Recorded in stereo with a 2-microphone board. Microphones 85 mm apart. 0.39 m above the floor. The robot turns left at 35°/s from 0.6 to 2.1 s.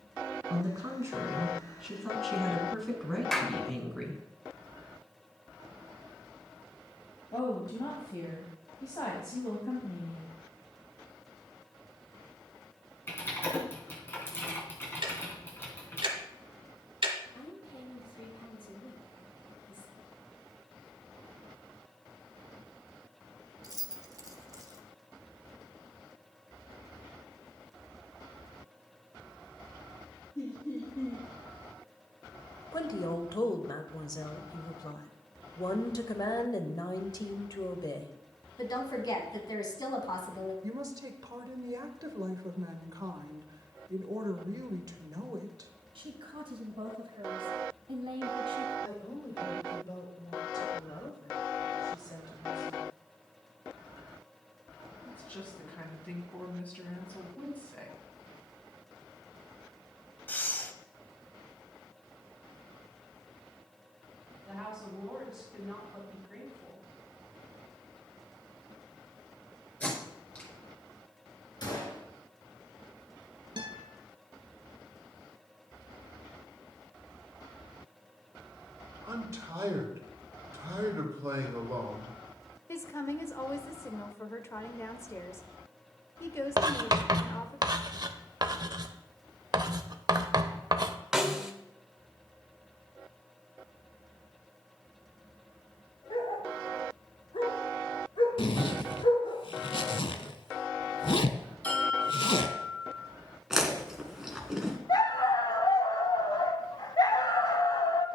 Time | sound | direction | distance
0.5 | a woman speaking | 130° right | 3.5 m
3.3 | a clap | 5° left (ahead or behind) | 1.0 m
7.3 | a woman speaking | 45° left (ahead or behind) | 1.9 m
13.1 | typing on a keyboard | 25° left (ahead or behind) | 3 m
15.0 | ticking | 70° right (ahead or behind) | 1.7 m
17.4 | a woman speaking | 80° left | 6 m
23.6 | keys jangling | 45° right (ahead or behind) | 1.2 m
30.4 | laughter | 30° left (ahead or behind) | 5 m
32.7 | a woman speaking | 45° left (ahead or behind) | 1.2 m
38.6 | a woman speaking | 50° left (ahead or behind) | 2.5 m
40.6 | a woman speaking | 45° right (ahead or behind) | 1.2 m
46.0 | a woman speaking | 70° right (ahead or behind) | 2.5 m
48.8 | a woman speaking | 50° left (ahead or behind) | 2.0 m
55.0 | a woman speaking | 15° left (ahead or behind) | 3 m
60.3 | breathing | 20° left (ahead or behind) | 0.7 m
64.5 | a woman speaking | centre (ahead or behind) | 3 m
69.8 | tape being pulled | 20° left (ahead or behind) | 4.5 m
71.6 | a gunshot | 50° left (ahead or behind) | 2.5 m
73.6 | a guitar | 55° right (ahead or behind) | 1.9 m
79.0 | a man speaking | 35° right (ahead or behind) | 1.8 m
82.7 | a woman speaking | 30° left (ahead or behind) | 0.9 m
86.6 | writing | 50° right (ahead or behind) | 0.8 m
91.1 | a snare drum | 10° right (ahead or behind) | 1.2 m
96.1 | a dog barking | 70° left (ahead or behind) | 1.4 m
98.4 | a zipper | 75° left (ahead or behind) | 0.8 m
101.6 | a bell | 20° left (ahead or behind) | 5 m
103.5 | chewing | 5° right (ahead or behind) | 1.8 m
104.9 | a dog barking | 50° left (ahead or behind) | 0.7 m